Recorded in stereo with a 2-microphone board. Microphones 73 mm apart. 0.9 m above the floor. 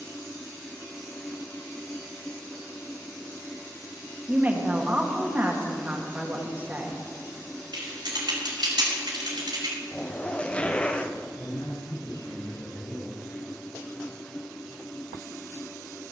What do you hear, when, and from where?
4.3 s a woman speaking: 20° right (ahead or behind), 1.5 m
7.7 s typing on a keyboard: 75° right (ahead or behind), 4 m
9.9 s a zipper: 15° left (ahead or behind), 0.8 m
11.4 s a man speaking: 50° left (ahead or behind), 6 m